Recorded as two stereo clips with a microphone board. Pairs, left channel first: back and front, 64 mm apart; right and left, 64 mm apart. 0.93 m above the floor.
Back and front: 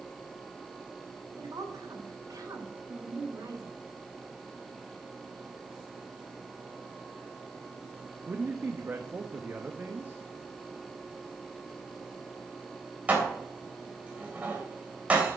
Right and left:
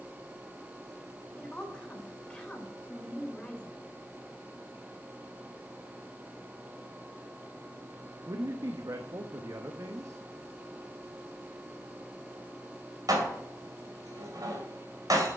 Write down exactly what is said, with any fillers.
It all comes, comes from the new rising. Wouldn't it be dreadful for the other things?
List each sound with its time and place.
1.4 s a woman speaking: 10° right, 2.5 m
8.3 s a man speaking: 60° left, 0.9 m
13.1 s dishes clattering: 70° left, 2.5 m